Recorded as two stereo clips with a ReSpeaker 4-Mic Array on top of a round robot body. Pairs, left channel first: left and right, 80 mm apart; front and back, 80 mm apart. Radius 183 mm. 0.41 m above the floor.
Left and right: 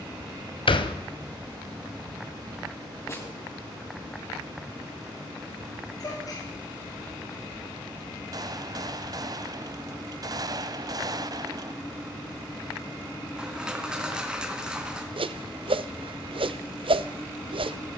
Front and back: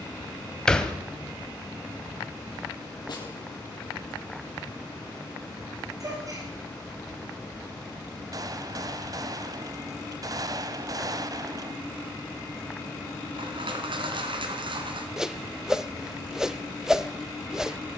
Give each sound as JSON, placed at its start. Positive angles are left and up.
{"t": 0.7, "sound": "a thud", "azimuth_deg": 80, "distance_m": 1.8}
{"t": 3.1, "sound": "a snare drum", "azimuth_deg": 35, "distance_m": 7.0}
{"t": 6.0, "sound": "a gasp", "azimuth_deg": 135, "distance_m": 6.0}
{"t": 8.3, "sound": "a gunshot", "azimuth_deg": -135, "distance_m": 0.7}
{"t": 13.4, "sound": "crushing", "azimuth_deg": -170, "distance_m": 3.0}
{"t": 15.2, "sound": "a whoosh", "azimuth_deg": -95, "distance_m": 0.7}